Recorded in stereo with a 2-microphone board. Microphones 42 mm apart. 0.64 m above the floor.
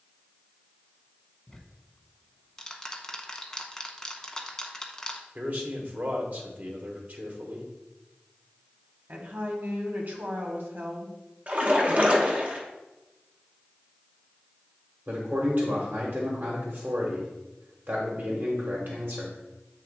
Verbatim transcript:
Heresy and fraud, said the other tearfully. At high noon a trial was held. But according to a high democratic authority, that would be an incorrect answer.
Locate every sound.
1.5 s ticking: 10° left (ahead or behind), 0.9 m
5.3 s a man speaking: 45° right (ahead or behind), 1.3 m
9.1 s a woman speaking: 50° right (ahead or behind), 1.5 m
11.5 s a splash: 35° right (ahead or behind), 1.0 m
15.1 s a man speaking: 50° right (ahead or behind), 1.3 m